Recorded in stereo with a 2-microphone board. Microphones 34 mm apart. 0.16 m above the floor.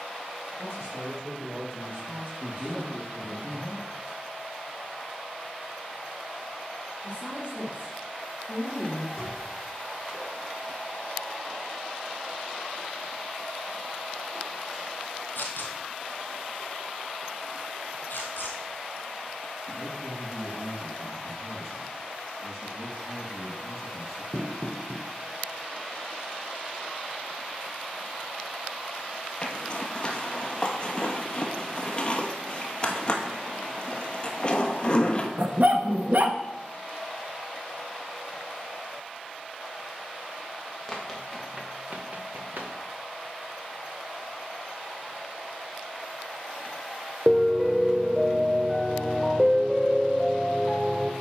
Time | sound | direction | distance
0.6 | a man speaking | 70° right (ahead or behind) | 4 m
2.4 | a man speaking | 5° right (ahead or behind) | 1.1 m
7.0 | a woman speaking | 35° right (ahead or behind) | 3 m
9.2 | dishes clattering | 25° left (ahead or behind) | 4.5 m
15.3 | tearing paper | 65° left (ahead or behind) | 2 m
19.7 | a man speaking | 5° left (ahead or behind) | 5 m
24.3 | knocking | 30° right (ahead or behind) | 0.9 m
29.4 | a zipper | 30° left (ahead or behind) | 1.1 m
35.4 | a dog barking | 50° right (ahead or behind) | 0.7 m
40.9 | running footsteps | 10° left (ahead or behind) | 1.7 m
47.3 | a piano | 10° right (ahead or behind) | 0.9 m